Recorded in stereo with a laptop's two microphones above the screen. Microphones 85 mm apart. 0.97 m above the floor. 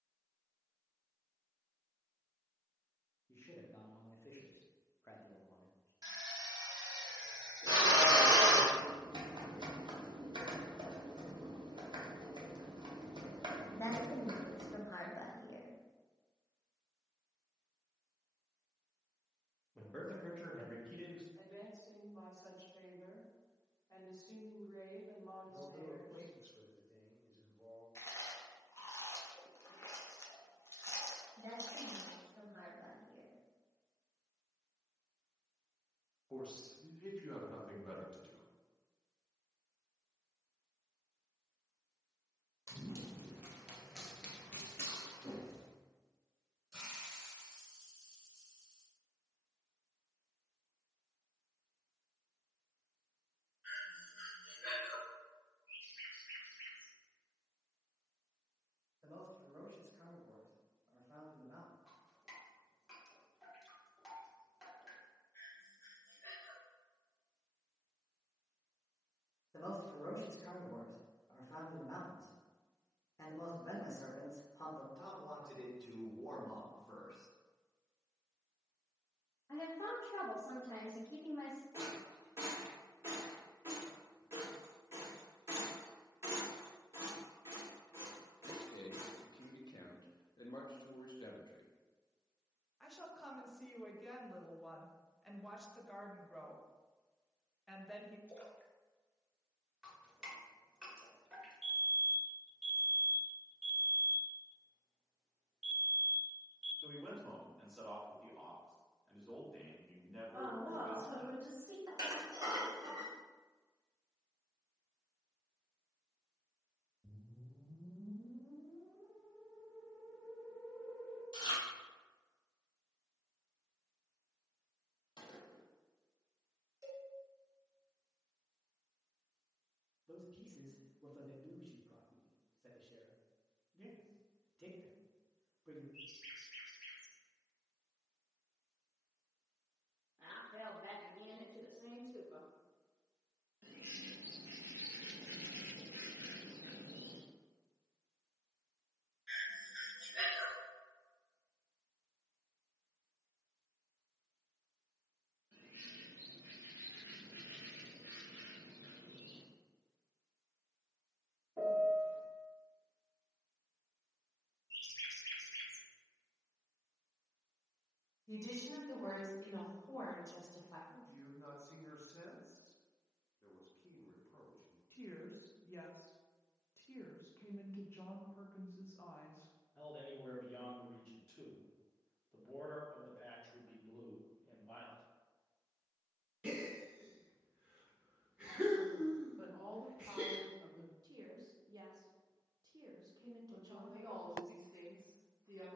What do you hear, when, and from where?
3.3 s a man speaking: 30° left (ahead or behind), 0.8 m
6.0 s a drill: 50° right (ahead or behind), 1.1 m
8.7 s typing on a keyboard: 65° right (ahead or behind), 0.5 m
13.7 s a woman speaking: 35° left (ahead or behind), 0.7 m
19.8 s a man speaking: 10° left (ahead or behind), 0.7 m
21.4 s a woman speaking: 45° left (ahead or behind), 1.3 m
25.5 s a man speaking: 10° left (ahead or behind), 1.3 m
27.9 s chewing: 35° left (ahead or behind), 0.5 m
31.4 s a woman speaking: 30° right (ahead or behind), 1.0 m
36.3 s a man speaking: 10° left (ahead or behind), 0.8 m
42.7 s running footsteps: 35° right (ahead or behind), 1.5 m; by 45.7 s 45° left (ahead or behind), 1.5 m
46.7 s a hiss: 5° right (ahead or behind), 1.4 m
53.6 s breathing: 10° right (ahead or behind), 1.6 m
55.7 s a bird: 30° right (ahead or behind), 1.3 m
59.0 s a man speaking: 30° right (ahead or behind), 1.9 m
61.9 s dripping: 5° right (ahead or behind), 1.1 m
65.3 s breathing: 25° left (ahead or behind), 0.6 m
69.5 s a man speaking: 35° left (ahead or behind), 0.9 m
75.0 s a man speaking: 20° left (ahead or behind), 1.0 m
79.5 s a woman speaking: 30° left (ahead or behind), 0.7 m
81.7 s a rattle: 35° right (ahead or behind), 1.4 m
88.4 s a man speaking: 60° left (ahead or behind), 0.6 m
92.8 s a woman speaking: 5° left (ahead or behind), 0.6 m
98.3 s a splash: 15° left (ahead or behind), 0.6 m
99.8 s dripping: 5° right (ahead or behind), 1.8 m
101.6 s a fire alarm: 5° left (ahead or behind), 1.1 m
106.8 s a man speaking: 5° left (ahead or behind), 1.8 m
110.3 s a woman speaking: 25° right (ahead or behind), 1.0 m
111.9 s dishes clattering: 45° right (ahead or behind), 1.0 m
117.0 s a whoosh: 15° left (ahead or behind), 0.9 m
121.3 s chewing: 70° left (ahead or behind), 1.1 m
125.2 s a gunshot: 70° left (ahead or behind), 0.6 m
126.8 s a cowbell: 45° right (ahead or behind), 1.9 m
130.1 s a man speaking: 10° left (ahead or behind), 1.7 m
135.9 s a bird: 5° right (ahead or behind), 0.9 m
140.2 s a woman speaking: 20° right (ahead or behind), 1.7 m
143.6 s a bird: 25° right (ahead or behind), 0.8 m
149.3 s breathing: 10° right (ahead or behind), 0.7 m
155.5 s a bird: 25° right (ahead or behind), 1.0 m
161.6 s a piano: 25° right (ahead or behind), 0.6 m
164.7 s a bird: 40° left (ahead or behind), 0.7 m
168.3 s a woman speaking: 40° left (ahead or behind), 1.1 m
170.9 s a man speaking: 30° left (ahead or behind), 0.8 m
174.9 s a woman speaking: 30° left (ahead or behind), 0.5 m
179.8 s a man speaking: 10° left (ahead or behind), 1.6 m
186.4 s a gasp: 15° right (ahead or behind), 0.9 m
189.4 s a woman speaking: 15° right (ahead or behind), 1.3 m
191.0 s a woman speaking: 50° right (ahead or behind), 0.7 m
193.5 s a woman speaking: 55° right (ahead or behind), 1.5 m